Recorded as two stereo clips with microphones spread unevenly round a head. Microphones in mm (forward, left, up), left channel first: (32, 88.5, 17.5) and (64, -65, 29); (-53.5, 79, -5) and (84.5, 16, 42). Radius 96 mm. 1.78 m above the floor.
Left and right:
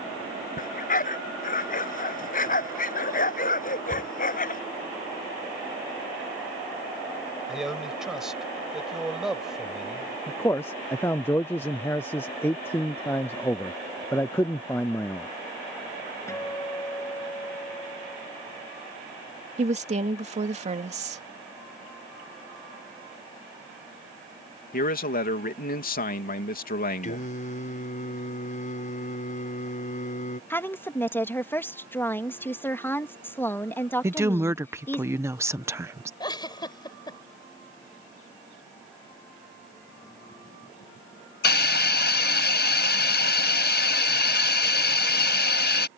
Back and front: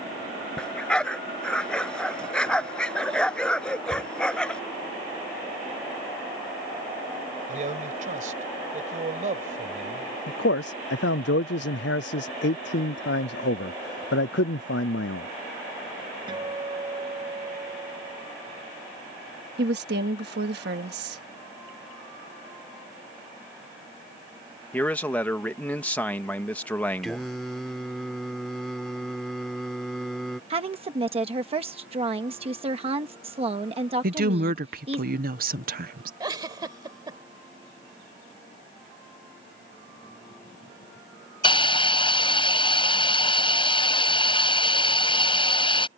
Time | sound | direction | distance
0.6 | a dog barking | 70° left | ?
3.9 | a cupboard door | 20° left | ?
7.5 | a man speaking | 10° left | ?
10.3 | a man speaking | straight behind | ?
16.3 | a guitar | 30° left | ?
19.6 | a woman speaking | 35° right | ?
24.7 | a man speaking | 70° left | ?
27.0 | singing | 60° left | ?
30.5 | a woman speaking | 25° left | ?
34.0 | a woman speaking | 5° right | ?
36.2 | a giggle | 35° left | ?
41.4 | a hiss | 90° left | ?